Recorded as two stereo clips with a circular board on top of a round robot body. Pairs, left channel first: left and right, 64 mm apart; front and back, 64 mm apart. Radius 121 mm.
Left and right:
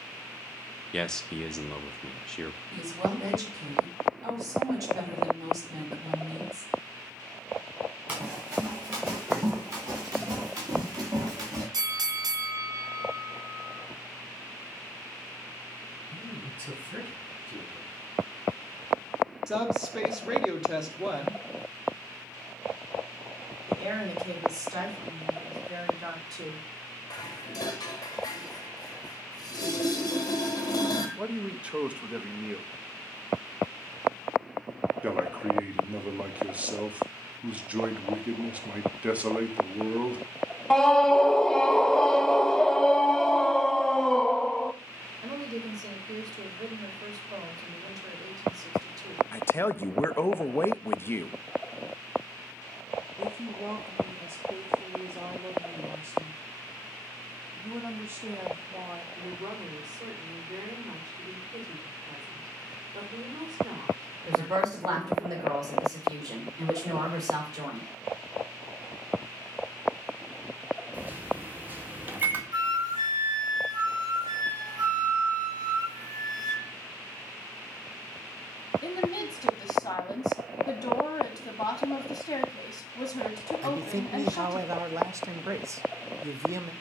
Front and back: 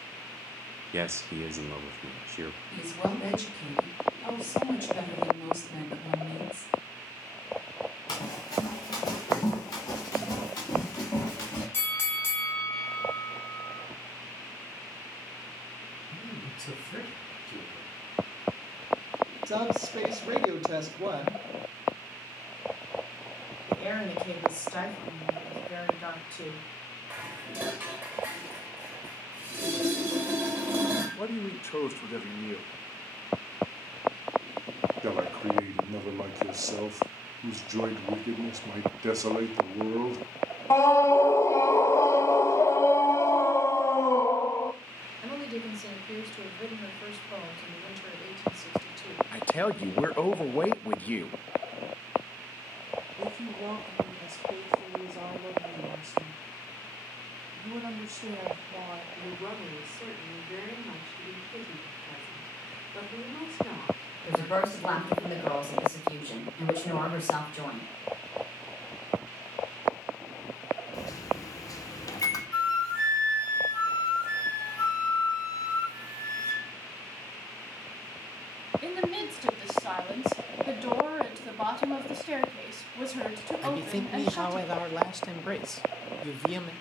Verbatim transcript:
Yes, he is in love with me, sure. He's well educated. Oh, so much better than most men that one meets. It's a frick. It's on Space Radio Test one. The air in the cave is stifling and it's very dark too. Why do you eat toast with every meal? That I created another like yourself, whose joint wickedness might desolate the world. Emily Dickinson appears to have written her first poems in the winter of eighteen sixty-two. I tell you, we're overweight with you. If you love me as faithfully as I love you, Marcy, you would understand why. Your brother is certainly very much to be pitied, cousin. But we must not. There's a burst of laughter from the girls at this effusion, in which Nora herself joined. In the midst of this silence, the door at the bottom of the staircase was heard to open. And bethink me how at our last embrace, your vehement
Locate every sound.
0.9 s a man speaking: 165° left, 0.6 m
2.7 s a woman speaking: 60° right, 5 m
8.1 s running footsteps: 25° right, 3.5 m; by 11.6 s 55° right, 4 m
11.7 s a bell: 65° right, 1.2 m
16.1 s a man speaking: 35° right, 5.5 m
19.5 s a woman speaking: 170° right, 1.3 m
23.7 s a woman speaking: 65° right, 4 m
27.1 s dishes clattering: 115° left, 1.9 m
31.2 s a man speaking: 25° right, 1.1 m
35.0 s a man speaking: 155° right, 1.3 m
40.7 s a scream: 10° left, 0.8 m
45.2 s a woman speaking: 90° right, 2 m
49.3 s a man speaking: 55° left, 0.7 m
53.2 s a woman speaking: 150° right, 1.2 m
59.1 s a woman speaking: 80° right, 2.5 m
64.3 s a woman speaking: 60° right, 3.5 m
70.9 s a microwave: 30° right, 1.3 m
72.5 s a flute: 70° right, 3 m
78.8 s a woman speaking: 95° left, 1.6 m
83.6 s a man speaking: 85° right, 1.0 m